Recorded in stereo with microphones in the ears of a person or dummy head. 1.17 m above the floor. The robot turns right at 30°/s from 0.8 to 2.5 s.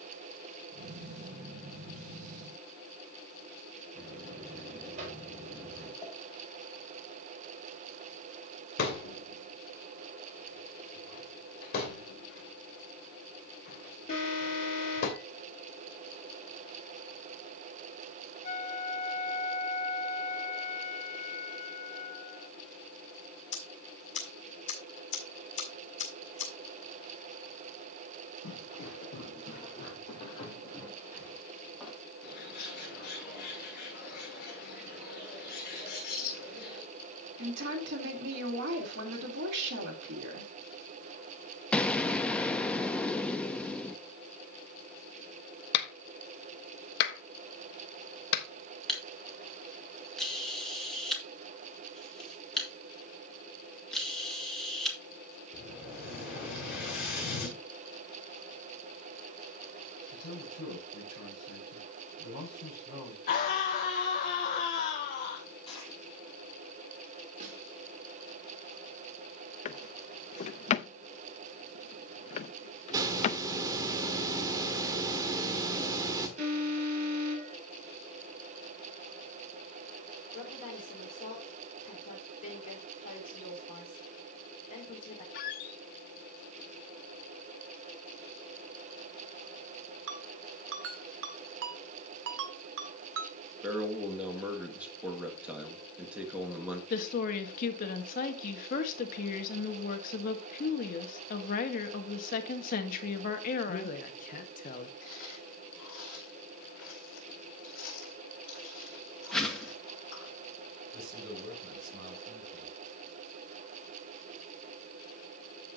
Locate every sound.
4.0 s a buzzer: 45° right (ahead or behind), 5 m
6.0 s a pop: 35° left (ahead or behind), 7 m
8.8 s a thud: 55° left (ahead or behind), 2.5 m
14.1 s an alarm: 45° left (ahead or behind), 4.5 m
18.4 s a flute: 35° left (ahead or behind), 1.2 m
23.5 s ticking: 40° left (ahead or behind), 1.9 m
28.4 s footsteps: 55° left (ahead or behind), 3 m; by 31.9 s 5° left (ahead or behind), 2.5 m
32.2 s a bird: 60° left (ahead or behind), 6.5 m
37.4 s a woman speaking: 70° right (ahead or behind), 3.5 m
41.7 s an explosion: 5° left (ahead or behind), 0.8 m
45.7 s a clap: 60° left (ahead or behind), 1.3 m
48.9 s a camera shutter: centre (ahead or behind), 2.5 m
55.5 s an explosion: 60° left (ahead or behind), 6 m
60.1 s a man speaking: 60° left (ahead or behind), 6.5 m
63.3 s a scream: 45° left (ahead or behind), 1.2 m
65.7 s a dropped coin: 35° left (ahead or behind), 5.5 m
67.4 s a snare drum: 50° right (ahead or behind), 2.5 m
69.7 s a drawer: 40° left (ahead or behind), 0.5 m
72.9 s a hiss: 20° right (ahead or behind), 1.5 m
76.4 s an alarm: 55° right (ahead or behind), 6 m
80.3 s a woman speaking: 40° left (ahead or behind), 4 m
85.3 s a squeak: 50° left (ahead or behind), 0.9 m
90.1 s a ringtone: 65° right (ahead or behind), 1.4 m
93.6 s a man speaking: 15° right (ahead or behind), 1.8 m
96.9 s a woman speaking: 40° left (ahead or behind), 1.5 m
103.7 s a man speaking: 40° left (ahead or behind), 0.9 m
105.0 s chewing: 50° left (ahead or behind), 6.5 m
109.3 s a whoosh: centre (ahead or behind), 1.7 m
110.9 s a man speaking: 65° right (ahead or behind), 5.5 m